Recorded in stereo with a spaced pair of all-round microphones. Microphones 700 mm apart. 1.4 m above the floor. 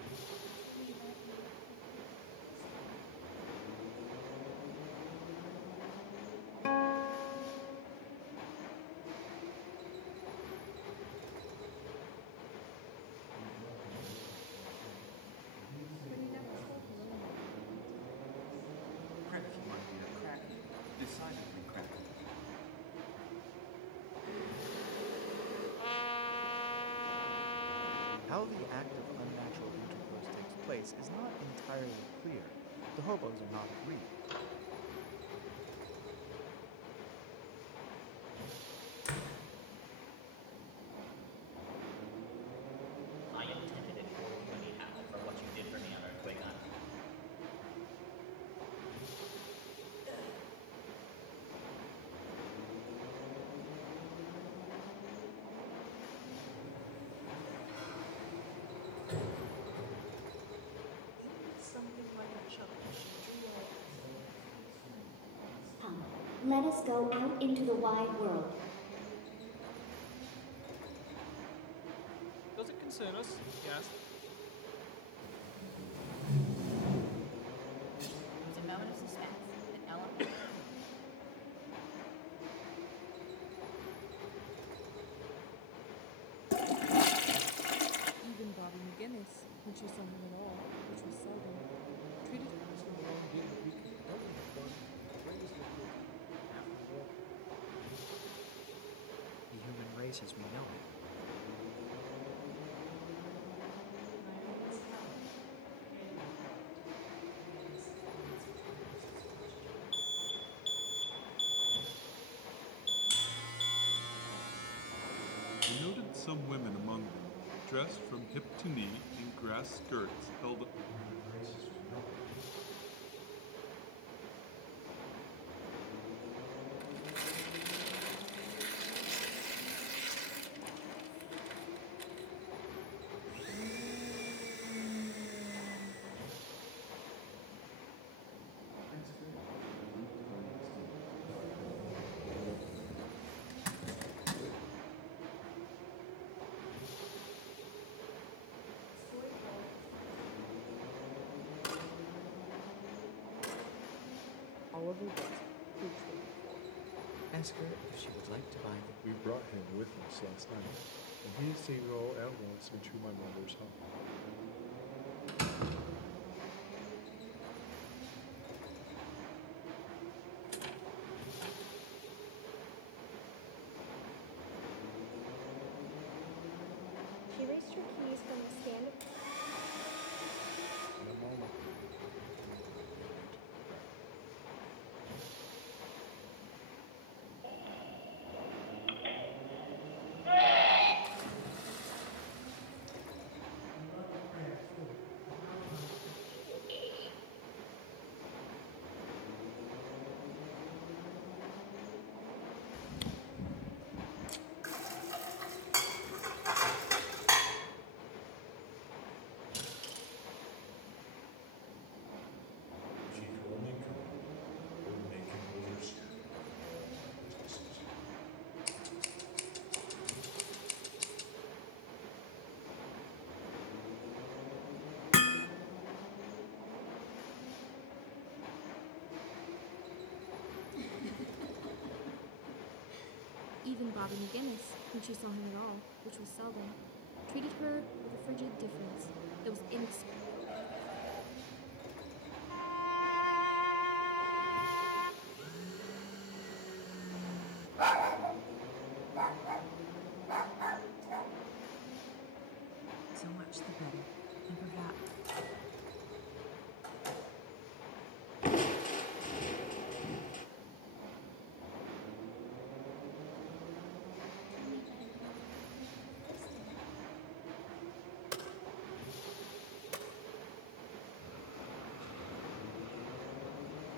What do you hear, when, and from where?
0.5 s a woman speaking: 65° left (ahead or behind), 1.4 m; by 3.0 s 35° left (ahead or behind), 4.5 m
6.7 s a guitar: 70° left (ahead or behind), 0.7 m
13.3 s a man speaking: 35° left (ahead or behind), 7.5 m
16.1 s a woman speaking: 45° left (ahead or behind), 1.9 m
19.3 s a man speaking: 30° right (ahead or behind), 3 m
24.2 s boiling: 15° right (ahead or behind), 9.5 m
25.8 s a trumpet: 10° left (ahead or behind), 0.6 m
28.3 s a man speaking: 65° right (ahead or behind), 0.5 m
34.2 s a microwave: 65° left (ahead or behind), 3.5 m
39.0 s a door slam: 85° left, 3.5 m
43.3 s a man speaking: 65° right (ahead or behind), 6 m
50.0 s a gasp: 60° left (ahead or behind), 5 m
56.3 s a sliding door: 80° right, 5.5 m
61.2 s a woman speaking: 85° right, 3 m
63.8 s a man speaking: 15° right (ahead or behind), 8 m
65.8 s a woman speaking: 10° right (ahead or behind), 3.5 m
72.6 s a man speaking: 75° left (ahead or behind), 0.9 m
75.2 s tape being pulled: 50° right (ahead or behind), 8 m
78.4 s a woman speaking: 40° right (ahead or behind), 2.5 m
80.2 s a cough: 75° left (ahead or behind), 1.2 m
86.5 s a toilet flushing: 45° left (ahead or behind), 0.8 m
88.2 s a woman speaking: 15° left (ahead or behind), 0.7 m
92.7 s a man speaking: 60° right (ahead or behind), 1.5 m
99.5 s a man speaking: 25° left (ahead or behind), 0.6 m
104.2 s a woman speaking: 85° left, 8.5 m
109.9 s an alarm: centre (ahead or behind), 1.7 m
113.1 s a buzzer: 40° right (ahead or behind), 6 m
115.7 s a man speaking: 25° left (ahead or behind), 1.1 m
120.8 s a man speaking: 20° left (ahead or behind), 7 m
126.8 s tearing paper: 75° right (ahead or behind), 1.7 m
133.3 s a blender: 15° right (ahead or behind), 1.9 m
138.9 s a man speaking: 20° left (ahead or behind), 2.5 m
141.3 s a zipper: 10° left (ahead or behind), 8.5 m
143.5 s a zipper: 30° right (ahead or behind), 2 m
148.9 s a woman speaking: 85° left, 3 m
151.6 s hammering: 70° left (ahead or behind), 6.5 m
154.7 s a woman speaking: 5° right (ahead or behind), 0.9 m
157.3 s a man speaking: 75° left (ahead or behind), 1.2 m
159.0 s a man speaking: 70° left (ahead or behind), 1.2 m
165.3 s a door slam: 20° right (ahead or behind), 1.0 m
170.4 s a rattle: 35° right (ahead or behind), 1.0 m
177.3 s a woman speaking: 60° right (ahead or behind), 1.0 m
179.0 s a hair dryer: 15° right (ahead or behind), 6.5 m
181.0 s a man speaking: 60° right (ahead or behind), 0.7 m
187.4 s a baby crying: 15° right (ahead or behind), 2.5 m
191.0 s a splash: 45° right (ahead or behind), 3.5 m
193.8 s a man speaking: 20° left (ahead or behind), 8.5 m
196.2 s a squeak: 50° right (ahead or behind), 2 m
202.7 s chewing: 25° left (ahead or behind), 1.0 m
204.6 s dishes clattering: 5° right (ahead or behind), 3 m
209.5 s crushing: 60° right (ahead or behind), 8 m
213.1 s a man speaking: 70° left (ahead or behind), 5.5 m
218.7 s scissors: 60° left (ahead or behind), 2 m
225.1 s hammering: 30° left (ahead or behind), 0.7 m
230.6 s a giggle: 30° left (ahead or behind), 5.5 m
233.6 s a woman speaking: 20° right (ahead or behind), 0.7 m
240.2 s a shout: 40° left (ahead or behind), 5.5 m
242.5 s a violin: 30° left (ahead or behind), 0.9 m
245.2 s a blender: 20° left (ahead or behind), 4 m
247.8 s a dog barking: 40° right (ahead or behind), 0.9 m
253.2 s a woman speaking: 20° left (ahead or behind), 1.0 m
255.1 s a microwave: 40° right (ahead or behind), 4 m
258.4 s crushing: 10° left (ahead or behind), 1.5 m
264.4 s a woman speaking: 35° right (ahead or behind), 4 m
268.3 s hammering: 70° right (ahead or behind), 3.5 m
271.2 s an explosion: 25° right (ahead or behind), 3.5 m